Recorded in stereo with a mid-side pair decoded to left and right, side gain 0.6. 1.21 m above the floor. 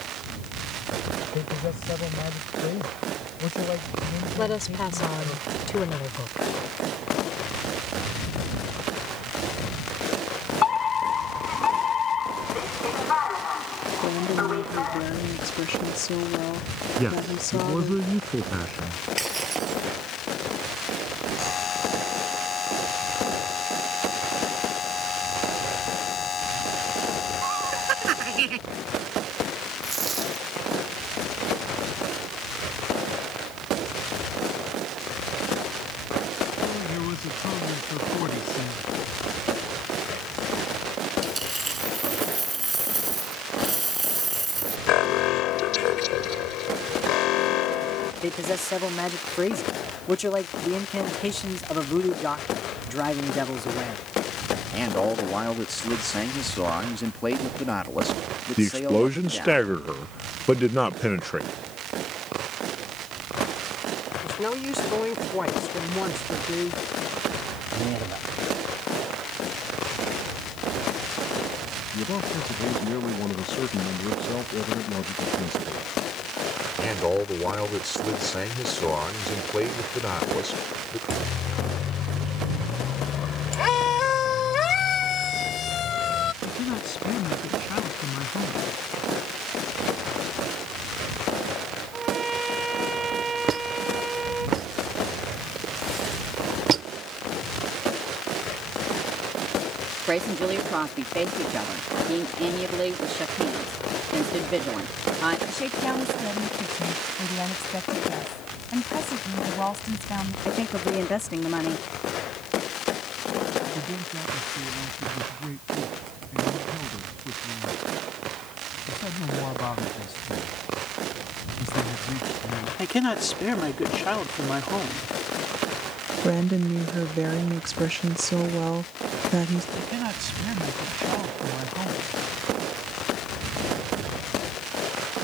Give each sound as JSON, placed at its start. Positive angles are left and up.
{"t": 1.3, "sound": "a man speaking", "azimuth_deg": 70}
{"t": 4.4, "sound": "a woman speaking", "azimuth_deg": 30}
{"t": 10.6, "sound": "a fire alarm", "azimuth_deg": 35}
{"t": 14.0, "sound": "a woman speaking", "azimuth_deg": 70}
{"t": 17.0, "sound": "a man speaking", "azimuth_deg": -5}
{"t": 19.2, "sound": "breaking glass", "azimuth_deg": -15}
{"t": 21.4, "sound": "a buzzer", "azimuth_deg": 40}
{"t": 27.4, "sound": "laughter", "azimuth_deg": -55}
{"t": 29.8, "sound": "a dropped coin", "azimuth_deg": -25}
{"t": 36.7, "sound": "a man speaking", "azimuth_deg": 65}
{"t": 41.2, "sound": "a dropped coin", "azimuth_deg": -20}
{"t": 44.9, "sound": "an alarm", "azimuth_deg": 65}
{"t": 48.2, "sound": "a man speaking", "azimuth_deg": 25}
{"t": 54.7, "sound": "a man speaking", "azimuth_deg": 10}
{"t": 58.6, "sound": "a man speaking", "azimuth_deg": 0}
{"t": 64.2, "sound": "a woman speaking", "azimuth_deg": 15}
{"t": 67.7, "sound": "a man speaking", "azimuth_deg": -65}
{"t": 71.9, "sound": "a man speaking", "azimuth_deg": 50}
{"t": 76.8, "sound": "a man speaking", "azimuth_deg": 10}
{"t": 81.1, "sound": "a siren", "azimuth_deg": 50}
{"t": 86.4, "sound": "a man speaking", "azimuth_deg": 55}
{"t": 91.9, "sound": "a trumpet", "azimuth_deg": -25}
{"t": 93.5, "sound": "a squeak", "azimuth_deg": -45}
{"t": 100.1, "sound": "a woman speaking", "azimuth_deg": -20}
{"t": 105.5, "sound": "a woman speaking", "azimuth_deg": 15}
{"t": 110.5, "sound": "a woman speaking", "azimuth_deg": 25}
{"t": 113.7, "sound": "a man speaking", "azimuth_deg": -15}
{"t": 118.9, "sound": "a man speaking", "azimuth_deg": 40}
{"t": 122.8, "sound": "a man speaking", "azimuth_deg": 20}
{"t": 126.2, "sound": "a woman speaking", "azimuth_deg": -20}
{"t": 129.8, "sound": "a man speaking", "azimuth_deg": -55}